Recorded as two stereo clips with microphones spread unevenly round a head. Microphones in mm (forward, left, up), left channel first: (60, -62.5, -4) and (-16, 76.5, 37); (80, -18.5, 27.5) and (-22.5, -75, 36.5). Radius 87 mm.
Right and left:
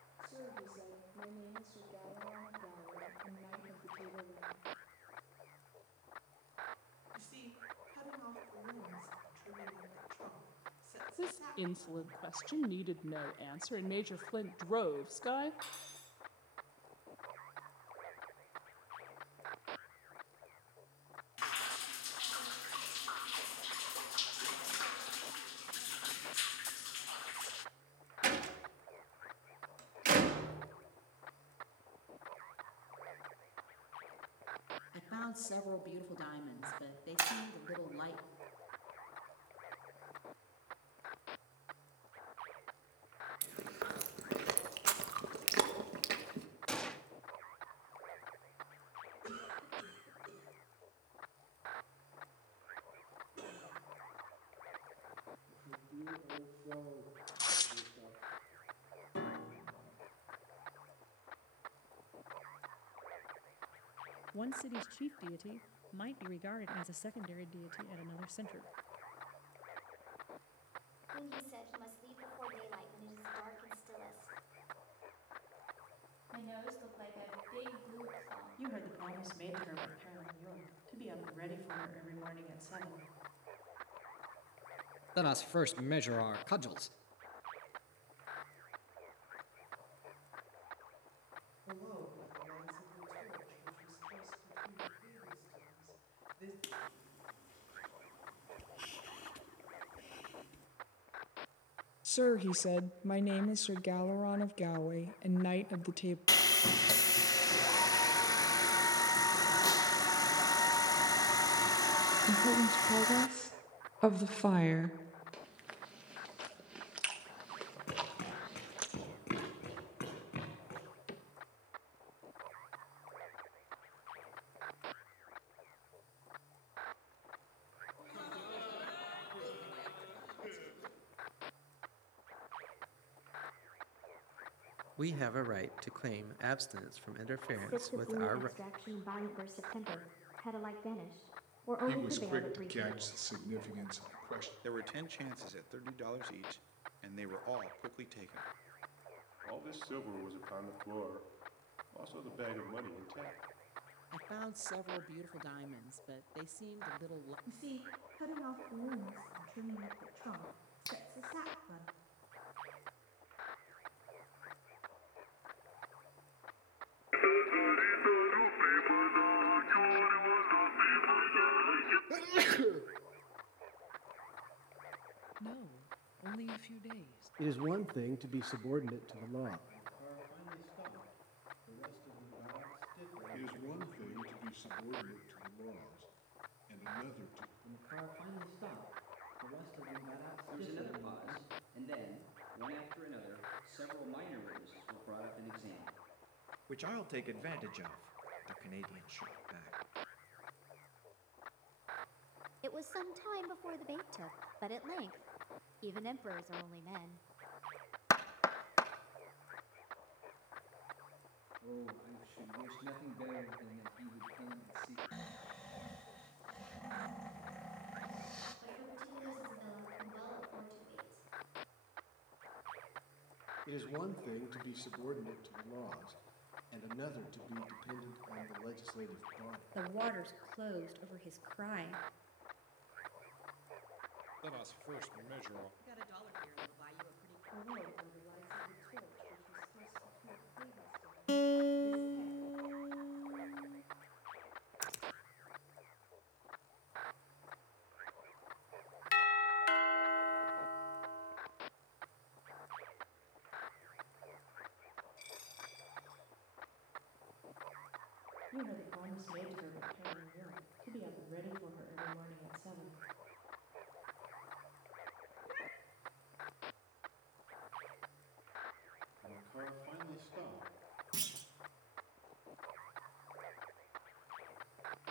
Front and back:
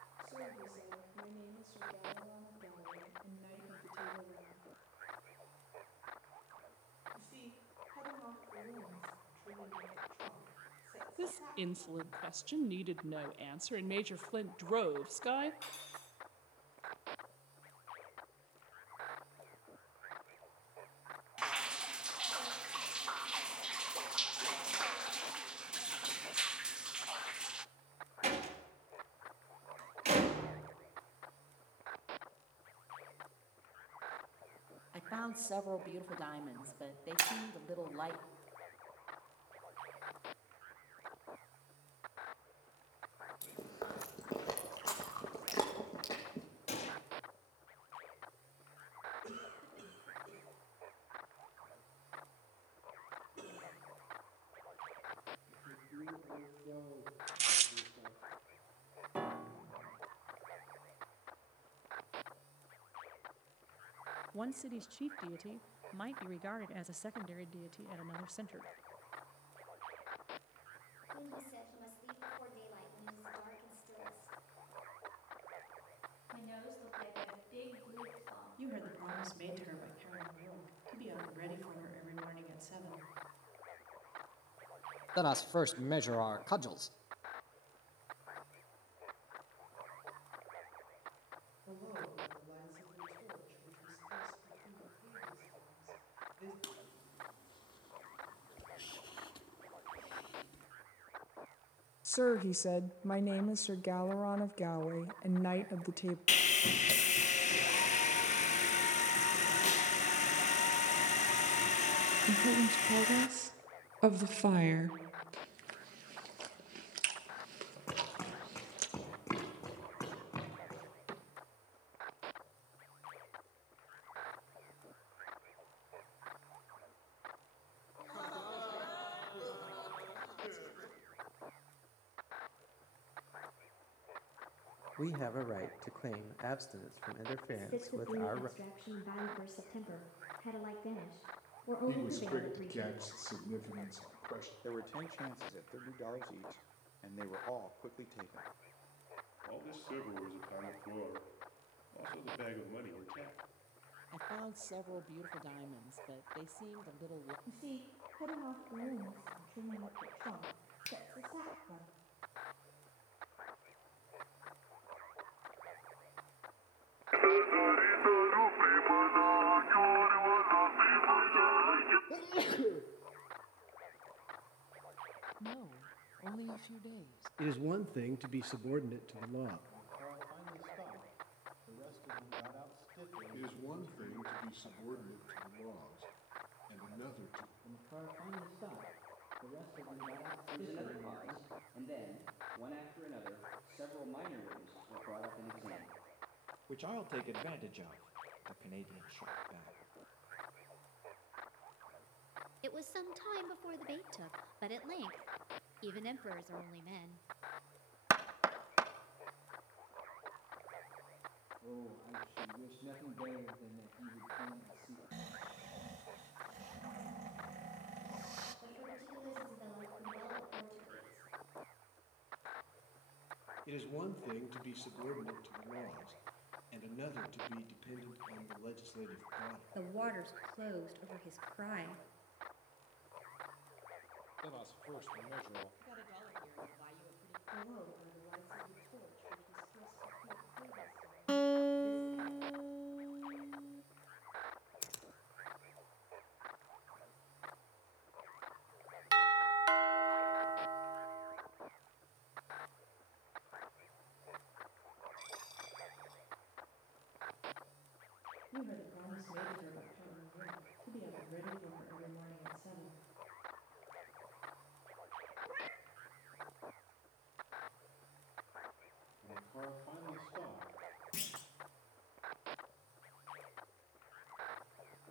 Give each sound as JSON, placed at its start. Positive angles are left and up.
{"t": 0.2, "sound": "a woman speaking", "azimuth_deg": 180, "distance_m": 4.5}
{"t": 7.1, "sound": "a woman speaking", "azimuth_deg": 130, "distance_m": 5.5}
{"t": 11.2, "sound": "a woman speaking", "azimuth_deg": -135, "distance_m": 0.7}
{"t": 15.6, "sound": "cutlery clinking", "azimuth_deg": 5, "distance_m": 9.0}
{"t": 21.4, "sound": "dripping", "azimuth_deg": -70, "distance_m": 0.5}
{"t": 28.2, "sound": "a door slam", "azimuth_deg": 155, "distance_m": 1.8}
{"t": 34.9, "sound": "a woman speaking", "azimuth_deg": -75, "distance_m": 2.5}
{"t": 37.2, "sound": "breaking glass", "azimuth_deg": -170, "distance_m": 3.5}
{"t": 43.4, "sound": "chewing", "azimuth_deg": 100, "distance_m": 2.0}
{"t": 46.7, "sound": "a gunshot", "azimuth_deg": 40, "distance_m": 1.2}
{"t": 49.2, "sound": "a cough", "azimuth_deg": 165, "distance_m": 6.0}
{"t": 55.5, "sound": "a man speaking", "azimuth_deg": 170, "distance_m": 3.0}
{"t": 57.3, "sound": "tearing paper", "azimuth_deg": -135, "distance_m": 1.0}
{"t": 59.1, "sound": "a piano", "azimuth_deg": -75, "distance_m": 1.9}
{"t": 64.3, "sound": "a woman speaking", "azimuth_deg": -80, "distance_m": 0.5}
{"t": 71.1, "sound": "a woman speaking", "azimuth_deg": 35, "distance_m": 5.0}
{"t": 76.3, "sound": "a woman speaking", "azimuth_deg": 50, "distance_m": 8.5}
{"t": 78.6, "sound": "a woman speaking", "azimuth_deg": -145, "distance_m": 4.5}
{"t": 85.2, "sound": "a man speaking", "azimuth_deg": -30, "distance_m": 0.7}
{"t": 91.7, "sound": "a woman speaking", "azimuth_deg": 160, "distance_m": 6.5}
{"t": 96.6, "sound": "writing", "azimuth_deg": -15, "distance_m": 1.6}
{"t": 102.0, "sound": "a woman speaking", "azimuth_deg": -30, "distance_m": 0.5}
{"t": 106.3, "sound": "sawing", "azimuth_deg": 15, "distance_m": 1.0}
{"t": 112.3, "sound": "a woman speaking", "azimuth_deg": -145, "distance_m": 1.1}
{"t": 115.3, "sound": "chewing", "azimuth_deg": -160, "distance_m": 1.4}
{"t": 117.9, "sound": "footsteps", "azimuth_deg": -40, "distance_m": 6.0}
{"t": 121.1, "sound": "a cupboard door", "azimuth_deg": -100, "distance_m": 0.8}
{"t": 128.0, "sound": "laughter", "azimuth_deg": -30, "distance_m": 2.5}
{"t": 135.0, "sound": "a man speaking", "azimuth_deg": 100, "distance_m": 0.8}
{"t": 137.5, "sound": "a woman speaking", "azimuth_deg": 25, "distance_m": 1.9}
{"t": 141.9, "sound": "a man speaking", "azimuth_deg": 100, "distance_m": 2.5}
{"t": 144.6, "sound": "a man speaking", "azimuth_deg": 100, "distance_m": 1.0}
{"t": 149.4, "sound": "a man speaking", "azimuth_deg": 60, "distance_m": 2.5}
{"t": 154.1, "sound": "a woman speaking", "azimuth_deg": 155, "distance_m": 0.7}
{"t": 157.5, "sound": "a woman speaking", "azimuth_deg": 145, "distance_m": 2.5}
{"t": 160.8, "sound": "a finger snap", "azimuth_deg": 5, "distance_m": 1.0}
{"t": 167.1, "sound": "singing", "azimuth_deg": -90, "distance_m": 0.7}
{"t": 172.1, "sound": "a sneeze", "azimuth_deg": 90, "distance_m": 0.7}
{"t": 175.4, "sound": "a woman speaking", "azimuth_deg": -25, "distance_m": 0.8}
{"t": 177.4, "sound": "a man speaking", "azimuth_deg": -175, "distance_m": 0.7}
{"t": 179.7, "sound": "a man speaking", "azimuth_deg": -95, "distance_m": 3.0}
{"t": 183.3, "sound": "a man speaking", "azimuth_deg": -20, "distance_m": 2.5}
{"t": 187.6, "sound": "a man speaking", "azimuth_deg": 130, "distance_m": 3.0}
{"t": 190.5, "sound": "a man speaking", "azimuth_deg": 130, "distance_m": 2.5}
{"t": 196.7, "sound": "a man speaking", "azimuth_deg": 150, "distance_m": 1.5}
{"t": 202.6, "sound": "a woman speaking", "azimuth_deg": -170, "distance_m": 0.7}
{"t": 208.1, "sound": "knocking", "azimuth_deg": -145, "distance_m": 0.6}
{"t": 211.6, "sound": "a man speaking", "azimuth_deg": 140, "distance_m": 2.0}
{"t": 215.1, "sound": "snoring", "azimuth_deg": -155, "distance_m": 1.5}
{"t": 218.6, "sound": "a woman speaking", "azimuth_deg": 135, "distance_m": 7.5}
{"t": 223.7, "sound": "a man speaking", "azimuth_deg": 0, "distance_m": 2.5}
{"t": 229.8, "sound": "a woman speaking", "azimuth_deg": 170, "distance_m": 1.5}
{"t": 234.4, "sound": "a man speaking", "azimuth_deg": 90, "distance_m": 1.2}
{"t": 235.8, "sound": "a man speaking", "azimuth_deg": 155, "distance_m": 3.0}
{"t": 237.5, "sound": "a woman speaking", "azimuth_deg": 0, "distance_m": 4.0}
{"t": 241.3, "sound": "a guitar", "azimuth_deg": -50, "distance_m": 0.7}
{"t": 244.8, "sound": "a finger snap", "azimuth_deg": -15, "distance_m": 1.0}
{"t": 249.1, "sound": "a doorbell", "azimuth_deg": -95, "distance_m": 1.7}
{"t": 255.2, "sound": "a dropped coin", "azimuth_deg": -25, "distance_m": 3.5}
{"t": 258.5, "sound": "a woman speaking", "azimuth_deg": 65, "distance_m": 3.0}
{"t": 265.5, "sound": "a cat meowing", "azimuth_deg": -95, "distance_m": 1.5}
{"t": 269.2, "sound": "a man speaking", "azimuth_deg": 90, "distance_m": 4.5}
{"t": 271.1, "sound": "a clunk", "azimuth_deg": 55, "distance_m": 1.8}